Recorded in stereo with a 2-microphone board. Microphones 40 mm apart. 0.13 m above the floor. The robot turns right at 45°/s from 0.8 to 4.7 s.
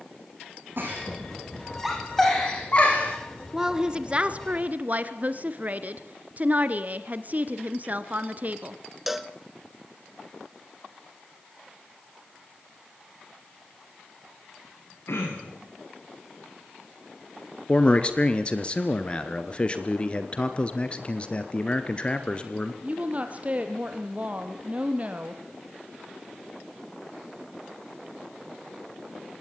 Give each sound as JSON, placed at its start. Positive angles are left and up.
{"t": 0.8, "sound": "a giggle", "side_deg": -55, "distance_m": 7.5}
{"t": 3.5, "sound": "a woman speaking", "azimuth_deg": -170, "distance_m": 1.7}
{"t": 9.1, "sound": "a cowbell", "side_deg": 0, "distance_m": 1.0}
{"t": 15.1, "sound": "throat clearing", "side_deg": 85, "distance_m": 8.5}
{"t": 17.7, "sound": "a man speaking", "side_deg": 30, "distance_m": 2.0}
{"t": 22.8, "sound": "a woman speaking", "side_deg": -35, "distance_m": 3.0}